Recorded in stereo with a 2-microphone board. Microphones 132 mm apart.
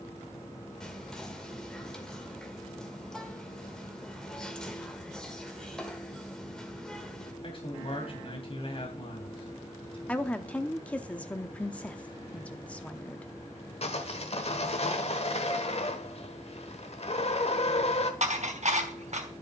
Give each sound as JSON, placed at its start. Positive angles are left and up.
{"t": 0.8, "sound": "whispering", "side_deg": 5, "distance_m": 1.8}
{"t": 7.4, "sound": "a man speaking", "side_deg": 45, "distance_m": 3.0}
{"t": 10.1, "sound": "a woman speaking", "side_deg": 10, "distance_m": 0.7}
{"t": 13.8, "sound": "sawing", "side_deg": 50, "distance_m": 1.1}
{"t": 18.2, "sound": "dishes clattering", "side_deg": -60, "distance_m": 1.2}